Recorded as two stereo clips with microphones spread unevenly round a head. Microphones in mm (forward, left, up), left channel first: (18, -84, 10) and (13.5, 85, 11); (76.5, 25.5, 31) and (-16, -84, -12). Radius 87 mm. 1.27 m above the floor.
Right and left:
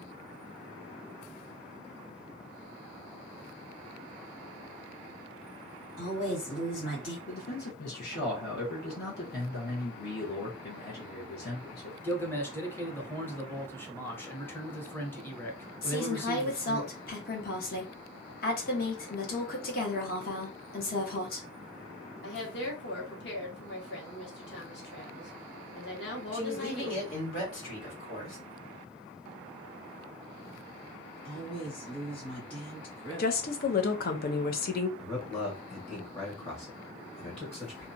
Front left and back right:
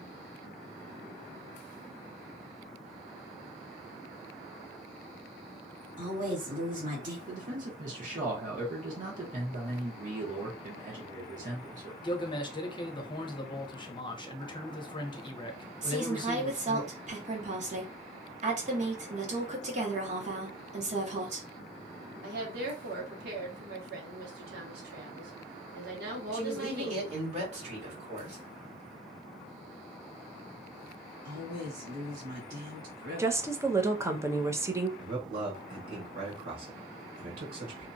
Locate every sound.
6.0 s a woman speaking: 105° right, 1.9 m
7.3 s a man speaking: 120° right, 1.1 m
12.0 s a man speaking: 10° right, 0.9 m
15.8 s a woman speaking: 120° right, 1.1 m
22.2 s a woman speaking: 120° right, 1.3 m
26.3 s a man speaking: 100° right, 1.9 m
31.2 s a woman speaking: 150° right, 1.4 m
33.2 s a woman speaking: 55° right, 0.7 m
35.0 s a man speaking: 145° right, 1.0 m